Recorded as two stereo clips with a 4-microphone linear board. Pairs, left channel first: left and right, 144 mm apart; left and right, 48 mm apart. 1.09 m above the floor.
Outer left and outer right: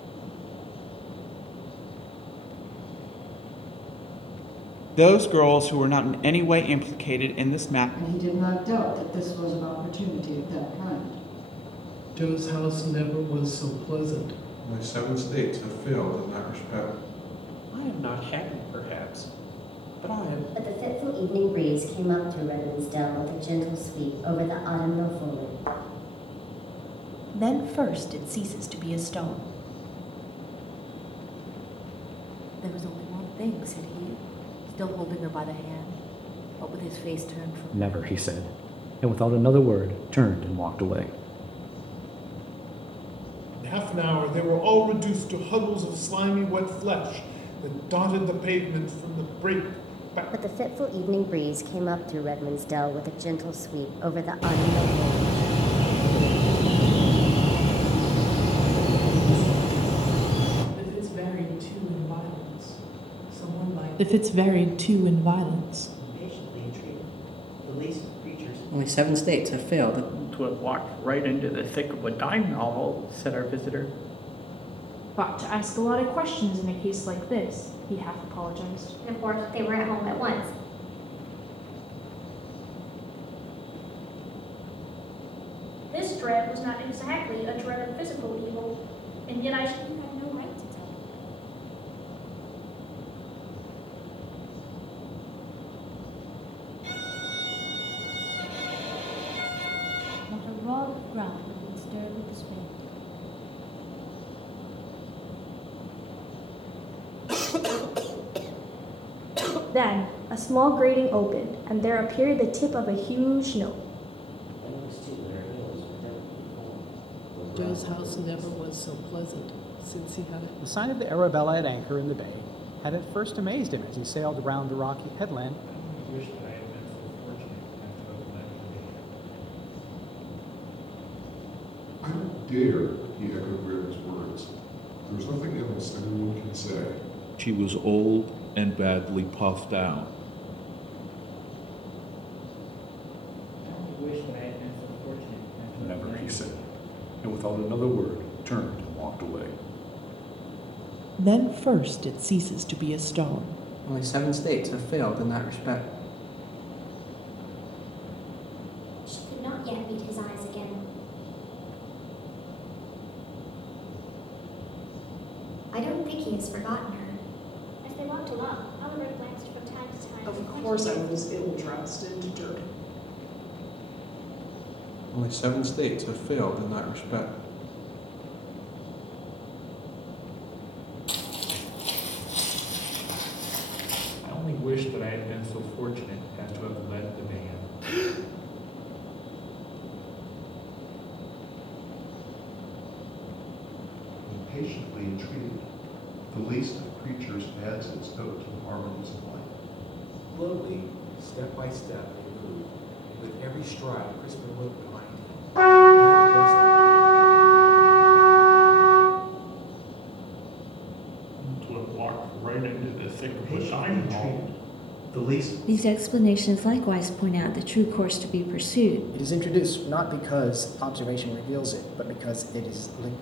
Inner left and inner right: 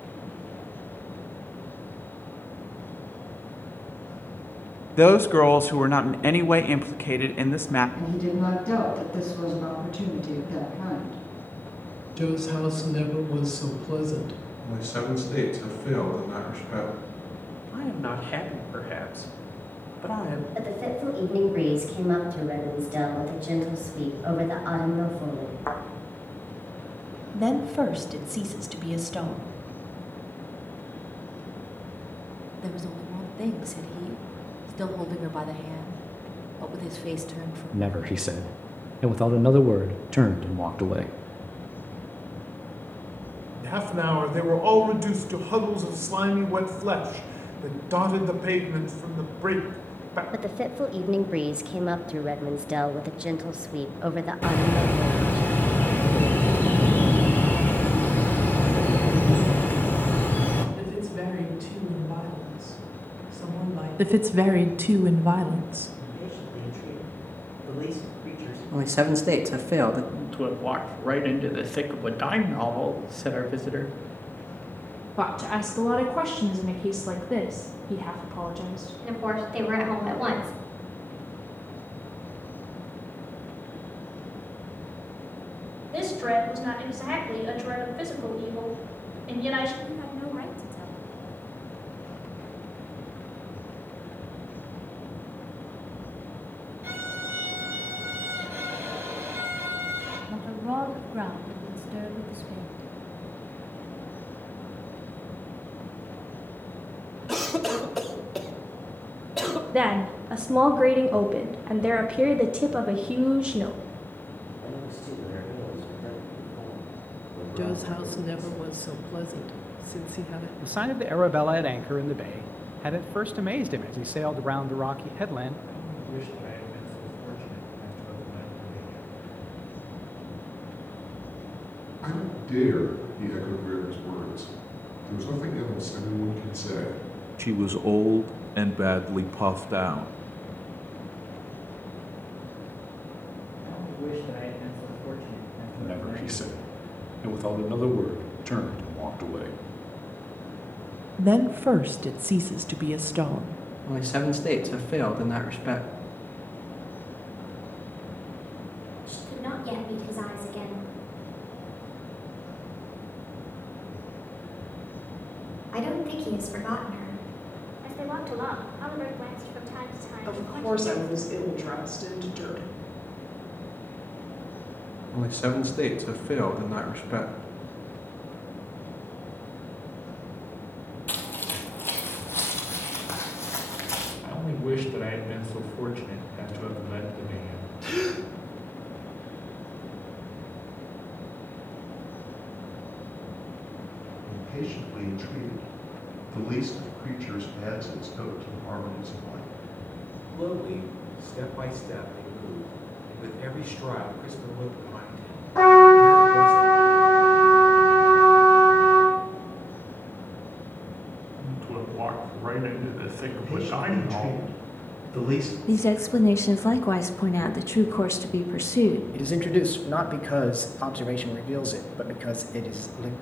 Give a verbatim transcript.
Those girls who were not in any way implicated in this matter. And he did not doubt that this was an opportunity of that kind. Joe's house never was so pleasant. Only seven states have failed in that respect. I am not happy, perhaps, but I am. But the fitful evening breeze came up to Redmond's with a gentle sweep over the autumnal foliage. Then first it ceases to be a stone. There was only one thing, said he, still holding her by the hand, but with his face turned from her. Never, he said, and without another word, turned and walked away. In half an hour, they were all reduced to huddles of slimy, wet flesh that dotted the pavement from the break back. But the fitful evening breeze came up through Redmond's Dell with a gentle sweep over the autumnal foliage. If it's varied too in violence, someone might. If it's varied too in violence. Only seven states have failed. To have walked right into the thick of a dime novel, said our visitor. But to ask a lot of questions in a case like this, he half apologized. And of course, they were at home at once. This dread was not exactly a dread of physical evil, and yet I should have no right to tell. Not a rod of ground had been stirred with the spade. Then, a small grating opened, and there appeared the tip of a huge note. Joe's house never was so pleasant since he had it. The sign of the Arabella at anchor in the bay had at first amazed him as he sailed around the rocky headland. I wished I had been so fortunate as to have met Lydia. I don't dare, he echoed River's words. There's nothing else anyone can say. She was old and badly puffed out. I wish I had been so fortunate. Never, he said, and without another word, turned and walked away. Then first it ceases to be a stone. Only seven states have failed in that respect. She could not yet meet his eyes again. I don't think he has forgotten her. As they walked along, Oliver glanced from time to time. Of course I was ill-dressed and dirty. Only seven states have failed in that respect. I only wish that I had been so fortunate as to have led the band. Impatiently entreated, the least of creatures adds its note to the harmonies of life. Slowly, step by step, they move, and with every stride, Crispin looked behind him. To have walked right into the thick of which I entreated. The least. These explanations likewise point out the true course to be pursued. It is introduced not because observation reveals it, but because it is linked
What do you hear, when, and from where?
5.0 s a woman speaking: 55° left (ahead or behind), 0.6 m
8.0 s a woman speaking: 30° left (ahead or behind), 8 m
12.2 s a woman speaking: 10° left (ahead or behind), 4 m
14.6 s a man speaking: 50° left (ahead or behind), 6 m
17.7 s a woman speaking: 50° left (ahead or behind), 1.6 m
20.5 s a woman speaking: 30° right (ahead or behind), 6 m
25.7 s a thud: 55° left (ahead or behind), 2.5 m
27.3 s a woman speaking: centre (ahead or behind), 2.0 m
32.6 s a woman speaking: 10° left (ahead or behind), 1.6 m
37.7 s a man speaking: 10° right (ahead or behind), 0.5 m
43.6 s a man speaking: 65° right (ahead or behind), 1.8 m
50.3 s a woman speaking: 20° right (ahead or behind), 0.8 m
54.4 s a bird: 45° left (ahead or behind), 1.6 m
60.8 s a woman speaking: 20° right (ahead or behind), 6.5 m
64.0 s a woman speaking: 50° right (ahead or behind), 1.0 m
66.0 s a man speaking: 85° left, 2.5 m
68.7 s a man speaking: 65° right (ahead or behind), 1.1 m
70.1 s a man speaking: 10° left (ahead or behind), 1.4 m
75.2 s a woman speaking: 10° left (ahead or behind), 1.3 m
79.0 s a woman speaking: 15° right (ahead or behind), 3.5 m
85.9 s a woman speaking: 15° right (ahead or behind), 5.5 m
89.8 s a woman speaking: 45° left (ahead or behind), 1.9 m
96.8 s a violin: 45° right (ahead or behind), 4.5 m
100.3 s a woman speaking: 40° right (ahead or behind), 1.3 m
107.3 s a cough: centre (ahead or behind), 1.9 m
109.7 s a woman speaking: 25° right (ahead or behind), 0.8 m
114.6 s a man speaking: 80° left, 3 m
117.6 s a woman speaking: 35° left (ahead or behind), 1.0 m
120.6 s a man speaking: 30° right (ahead or behind), 0.5 m
125.7 s a man speaking: 60° left (ahead or behind), 5.5 m
132.0 s a man speaking: 55° left (ahead or behind), 6 m
137.4 s a man speaking: 65° right (ahead or behind), 0.5 m
143.6 s a man speaking: 70° left (ahead or behind), 1.6 m
145.8 s a man speaking: 15° left (ahead or behind), 1.9 m
151.2 s a woman speaking: 45° right (ahead or behind), 0.8 m
153.9 s a man speaking: 30° left (ahead or behind), 1.6 m
159.1 s a woman speaking: 35° left (ahead or behind), 3.5 m
165.7 s a woman speaking: 40° left (ahead or behind), 5 m
167.8 s a woman speaking: 40° right (ahead or behind), 4 m
170.2 s a woman speaking: 25° left (ahead or behind), 4 m
175.1 s a man speaking: 40° left (ahead or behind), 1.4 m
181.1 s footsteps: 35° left (ahead or behind), 1.6 m; by 184.1 s 70° left (ahead or behind), 2.5 m
184.2 s a man speaking: 35° left (ahead or behind), 3.5 m
187.8 s a gasp: 10° left (ahead or behind), 1.6 m
194.3 s a man speaking: 35° left (ahead or behind), 7 m
200.4 s a man speaking: 30° left (ahead or behind), 3 m
205.6 s a trumpet: 50° left (ahead or behind), 7.5 m
211.4 s a man speaking: 60° right (ahead or behind), 2.5 m
213.3 s a man speaking: centre (ahead or behind), 4.5 m
215.7 s a woman speaking: 75° left (ahead or behind), 1.1 m
219.1 s a man speaking: 30° left (ahead or behind), 1.2 m